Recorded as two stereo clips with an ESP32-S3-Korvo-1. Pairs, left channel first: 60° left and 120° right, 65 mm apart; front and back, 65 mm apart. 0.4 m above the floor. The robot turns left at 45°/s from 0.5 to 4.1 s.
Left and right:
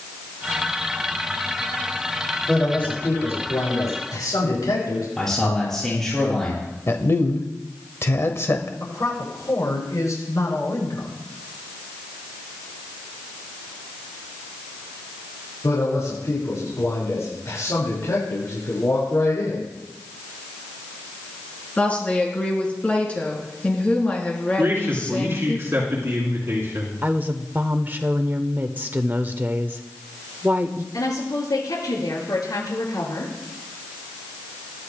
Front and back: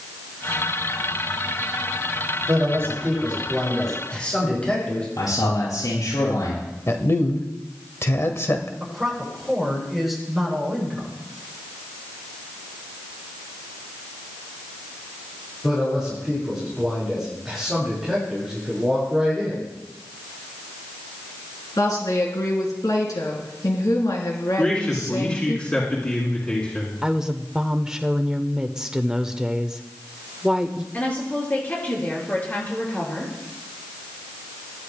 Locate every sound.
2.5 s a man speaking: 145° left, 6 m; by 5.1 s 70° left, 6 m
5.2 s a man speaking: 20° right, 7 m
6.9 s a man speaking: 30° left, 1.3 m
8.8 s a man speaking: 90° left, 9 m
15.6 s a man speaking: 90° left, 6.5 m
21.8 s a woman speaking: 5° right, 4 m
24.6 s a man speaking: 70° right, 4 m
27.0 s a woman speaking: 110° right, 0.9 m
30.9 s a woman speaking: 65° left, 6.5 m